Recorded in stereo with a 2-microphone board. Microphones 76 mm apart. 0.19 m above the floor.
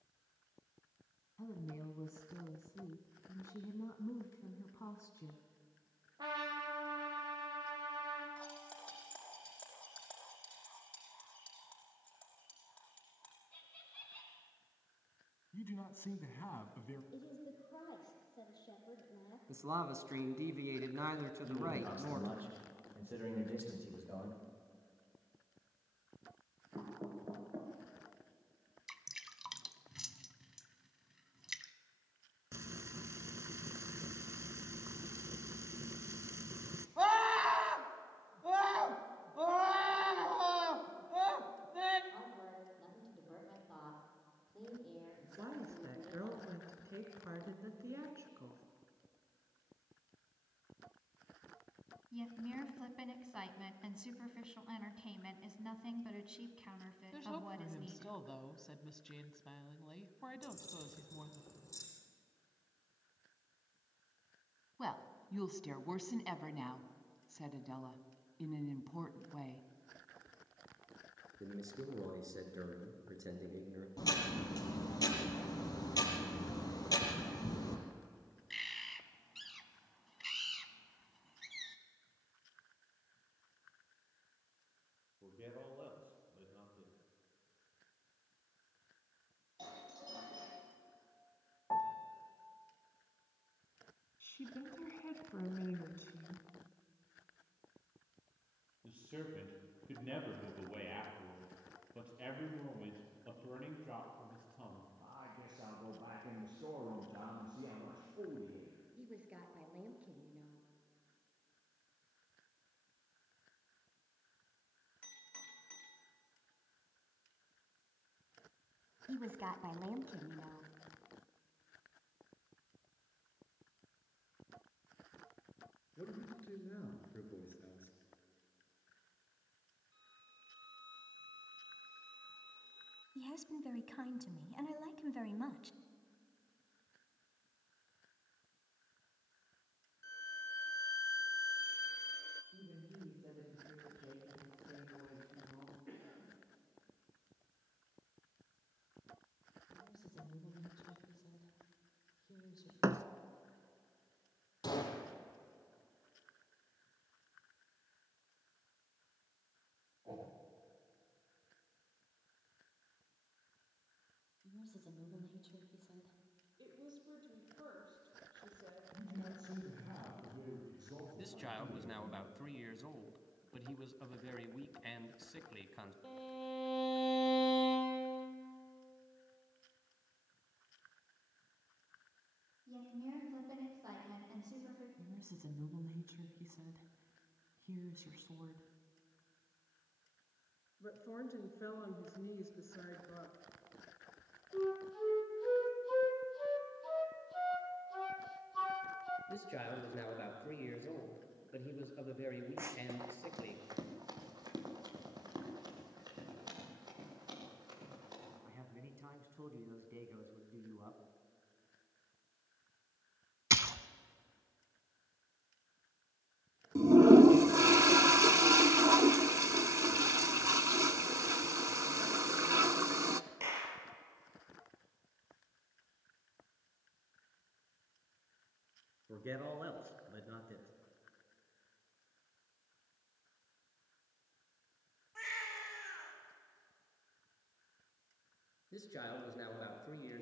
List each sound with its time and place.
1.4 s a woman speaking: 45° left (ahead or behind), 1.3 m
6.2 s a trumpet: 65° right (ahead or behind), 6 m
8.4 s cutlery clinking: 15° left (ahead or behind), 5.5 m
13.5 s laughter: 20° left (ahead or behind), 2 m
15.5 s a man speaking: 30° left (ahead or behind), 1.4 m
17.1 s a woman speaking: 65° left (ahead or behind), 5 m
19.5 s a man speaking: 40° right (ahead or behind), 1.3 m
21.4 s a man speaking: 25° right (ahead or behind), 6 m
26.7 s knocking: 45° right (ahead or behind), 3 m
28.9 s dripping: 5° right (ahead or behind), 0.8 m
32.5 s frying: 40° right (ahead or behind), 0.8 m
37.0 s a scream: 15° right (ahead or behind), 1.5 m
42.1 s a woman speaking: centre (ahead or behind), 8 m
45.4 s a woman speaking: 40° right (ahead or behind), 2.5 m
52.1 s a woman speaking: 10° right (ahead or behind), 1.8 m
57.1 s a woman speaking: 5° left (ahead or behind), 1.0 m
60.4 s keys jangling: 45° left (ahead or behind), 4 m
64.8 s a woman speaking: centre (ahead or behind), 1.1 m
71.4 s a man speaking: 50° right (ahead or behind), 3 m
74.0 s ticking: 55° left (ahead or behind), 3.5 m
78.5 s a bird: centre (ahead or behind), 1.2 m
85.2 s a man speaking: 25° right (ahead or behind), 4 m
89.6 s a doorbell: 75° right (ahead or behind), 6.5 m
91.7 s a piano: 35° left (ahead or behind), 2.5 m
94.2 s a woman speaking: 30° left (ahead or behind), 1.7 m
98.8 s a man speaking: 15° right (ahead or behind), 4 m
105.0 s a man speaking: 75° right (ahead or behind), 4 m
109.0 s a woman speaking: 15° right (ahead or behind), 3.5 m
115.0 s a clink: 15° left (ahead or behind), 6 m
119.1 s a woman speaking: 30° right (ahead or behind), 1.1 m
126.0 s a man speaking: 25° left (ahead or behind), 3.5 m
129.9 s a violin: 80° right, 1.7 m
133.2 s a woman speaking: centre (ahead or behind), 1.0 m
140.0 s a violin: 40° left (ahead or behind), 1.0 m
142.5 s a woman speaking: 60° right (ahead or behind), 5.5 m
145.9 s a cough: 25° right (ahead or behind), 8.5 m
149.7 s a woman speaking: 60° left (ahead or behind), 6.5 m
152.8 s a thud: 45° right (ahead or behind), 0.6 m
154.6 s a gunshot: 70° left (ahead or behind), 3 m
160.1 s a whoosh: 50° right (ahead or behind), 8 m
164.4 s a woman speaking: centre (ahead or behind), 5 m
166.6 s a woman speaking: 75° right (ahead or behind), 5.5 m
168.9 s a man speaking: 70° right (ahead or behind), 5.5 m
171.2 s a man speaking: centre (ahead or behind), 1.1 m
176.0 s a violin: centre (ahead or behind), 3.5 m
182.7 s a woman speaking: 50° right (ahead or behind), 9 m
185.0 s a woman speaking: 35° right (ahead or behind), 1.6 m
190.8 s a woman speaking: 40° left (ahead or behind), 2.5 m
194.5 s a flute: centre (ahead or behind), 2.5 m
199.3 s a man speaking: 30° left (ahead or behind), 4 m
202.6 s running footsteps: 30° right (ahead or behind), 0.7 m; by 208.3 s 65° right (ahead or behind), 8.5 m
208.4 s a man speaking: 35° right (ahead or behind), 2 m
213.5 s a splash: 45° right (ahead or behind), 0.7 m
216.8 s a toilet flushing: 45° right (ahead or behind), 0.5 m
223.4 s a clap: 35° right (ahead or behind), 4 m
229.1 s a man speaking: 30° right (ahead or behind), 2.5 m
235.2 s a baby crying: centre (ahead or behind), 8.5 m
238.7 s a man speaking: 50° left (ahead or behind), 3.5 m